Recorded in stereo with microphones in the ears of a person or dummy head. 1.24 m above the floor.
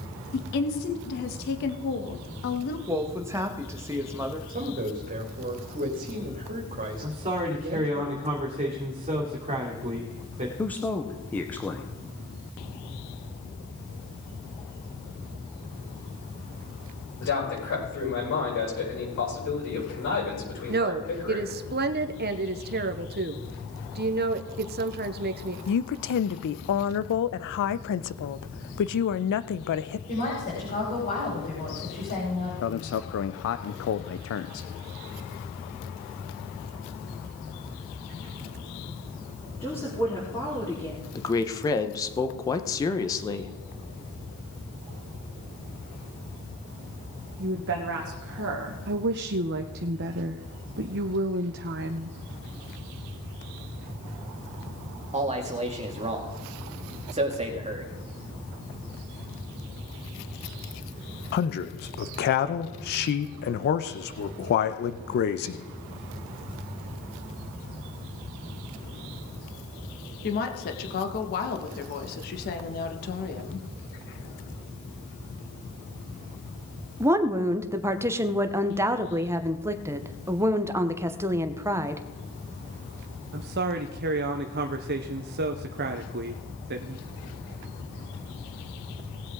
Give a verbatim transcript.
The instant it has taken hold, a little wolf was happy to see his mother. Some of those, therefore, who had seen and heard Christ... I'm sorry to carry on the conversation so Socratically, but... Who spoke? He exclaimed. The doubt that crept through my mind as to any possibility of connivance between... No, it is splendid and it is terrible, too. Do you know, it, it sometimes makes me... You pretend to be honorable and high-principled, but you are nothing but a hip... You might have said Chicago wild with your voice, as you sang... Uh... Felt himself growing hot and cold by turns. Joseph would have followed again. The great Fred spoke quite seriously. You had better ask her. I wish you liked him better, but you will in time. All isolation is wrong. So say to her. Hundreds of cattle, sheep, and horses were quietly grazing. You might set Chicago wild with your voice as you sang in the auditorium. One wound the partition would undoubtedly have inflicted, a wound on the Castilian pride. I'm sorry to carry on a conversation so Socratically that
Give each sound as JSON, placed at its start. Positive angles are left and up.
{"t": 0.3, "sound": "a woman speaking", "side_deg": 55, "distance_m": 1.3}
{"t": 2.9, "sound": "a woman speaking", "side_deg": -10, "distance_m": 1.3}
{"t": 4.5, "sound": "a man speaking", "side_deg": -35, "distance_m": 2.5}
{"t": 7.0, "sound": "a man speaking", "side_deg": -30, "distance_m": 3.0}
{"t": 10.6, "sound": "a man speaking", "side_deg": 5, "distance_m": 0.9}
{"t": 17.2, "sound": "a man speaking", "side_deg": 65, "distance_m": 7.0}
{"t": 20.7, "sound": "a woman speaking", "side_deg": -40, "distance_m": 0.8}
{"t": 25.7, "sound": "a woman speaking", "side_deg": 60, "distance_m": 0.6}
{"t": 30.1, "sound": "a woman speaking", "side_deg": 45, "distance_m": 5.5}
{"t": 32.6, "sound": "a man speaking", "side_deg": 55, "distance_m": 0.5}
{"t": 39.6, "sound": "a woman speaking", "side_deg": 10, "distance_m": 4.0}
{"t": 41.1, "sound": "a woman speaking", "side_deg": 15, "distance_m": 1.0}
{"t": 47.4, "sound": "a woman speaking", "side_deg": -60, "distance_m": 1.4}
{"t": 48.9, "sound": "a woman speaking", "side_deg": -50, "distance_m": 0.8}
{"t": 55.1, "sound": "a man speaking", "side_deg": -25, "distance_m": 2.0}
{"t": 61.3, "sound": "a man speaking", "side_deg": 50, "distance_m": 0.7}
{"t": 70.2, "sound": "a woman speaking", "side_deg": 45, "distance_m": 1.7}
{"t": 77.0, "sound": "a woman speaking", "side_deg": -10, "distance_m": 0.9}
{"t": 83.3, "sound": "a man speaking", "side_deg": -45, "distance_m": 0.7}